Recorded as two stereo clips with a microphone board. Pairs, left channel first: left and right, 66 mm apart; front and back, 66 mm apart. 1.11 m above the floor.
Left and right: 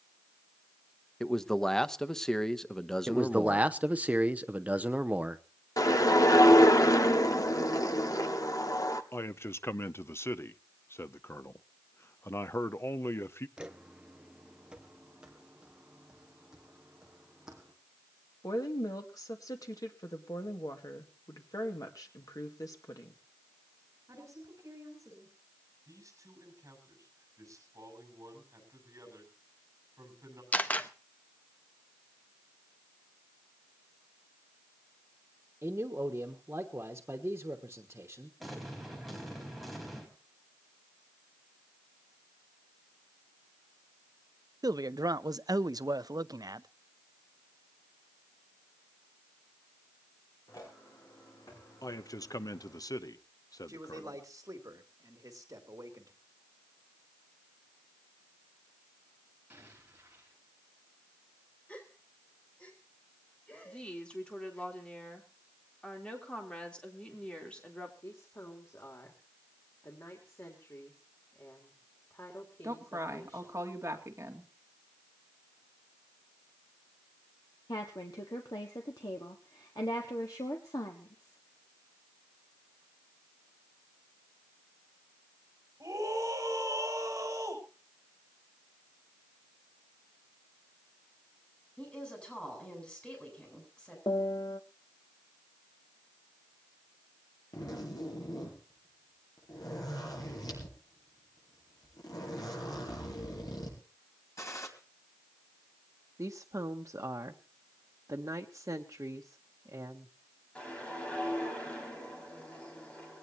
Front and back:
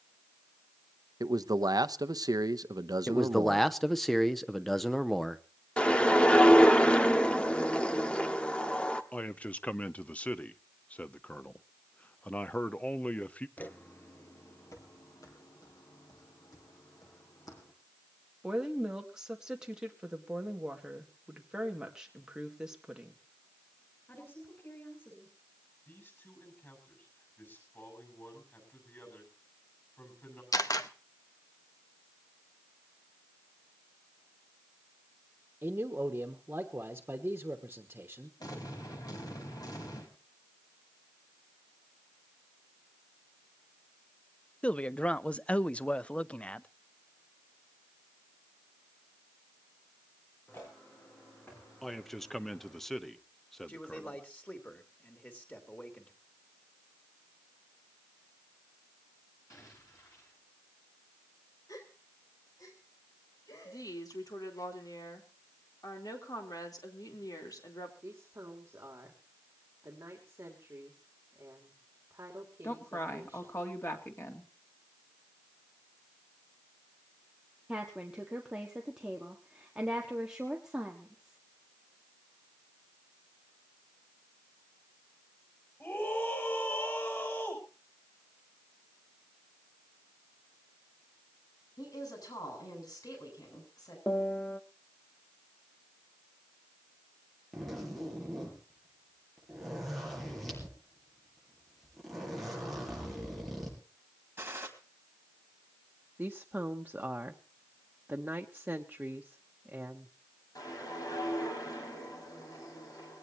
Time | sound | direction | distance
1.2 | a man speaking | 170° left | 0.7 m
3.1 | a man speaking | 85° right | 0.7 m
5.8 | a whoosh | 70° left | 1.1 m
9.1 | a man speaking | 60° left | 0.6 m
13.6 | footsteps | 30° right | 1.2 m
18.4 | a woman speaking | 100° left | 2 m
24.1 | a woman speaking | 55° right | 7.5 m
25.9 | a man speaking | 55° right | 7.5 m
30.5 | a camera shutter | 20° left | 1.0 m
35.6 | a man speaking | 125° right | 1.2 m
38.4 | an explosion | straight ahead | 4.5 m
44.6 | a man speaking | 70° right | 0.5 m
50.5 | footsteps | 60° left | 7 m
51.8 | a man speaking | 85° left | 0.8 m
53.7 | a man speaking | 65° right | 3 m
59.5 | an explosion | 30° right | 9 m
61.7 | a gasp | 20° left | 4 m
63.6 | a woman speaking | 15° left | 3.5 m
68.0 | a woman speaking | 130° left | 3 m
72.6 | a woman speaking | 45° right | 2.5 m
77.7 | a woman speaking | 105° left | 1.6 m
85.8 | a scream | 55° right | 6.5 m
91.8 | a woman speaking | 15° left | 9 m
94.1 | a piano | 70° left | 1.1 m
97.5 | a zipper | 90° left | 7.5 m
104.4 | a gunshot | 125° left | 2.5 m
106.2 | a woman speaking | 115° right | 0.9 m
110.5 | a whoosh | 15° left | 6 m